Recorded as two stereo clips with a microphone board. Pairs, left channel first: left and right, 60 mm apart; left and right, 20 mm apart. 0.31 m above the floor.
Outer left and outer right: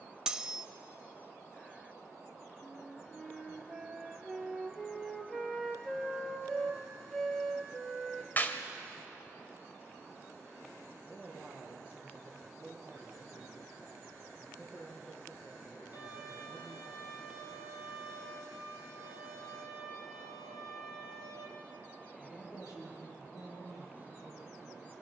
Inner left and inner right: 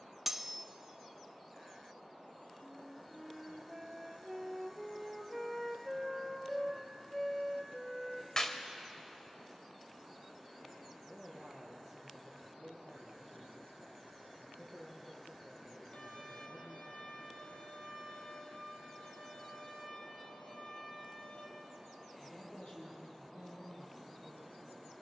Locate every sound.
0.3 s cutlery clinking: 10° right (ahead or behind), 0.6 m
2.6 s a flute: centre (ahead or behind), 2.0 m
8.4 s a clap: 30° left (ahead or behind), 1.4 m
11.1 s a man speaking: 30° left (ahead or behind), 4.5 m
15.9 s a violin: 75° left (ahead or behind), 4.5 m
22.2 s a man speaking: 70° left (ahead or behind), 9 m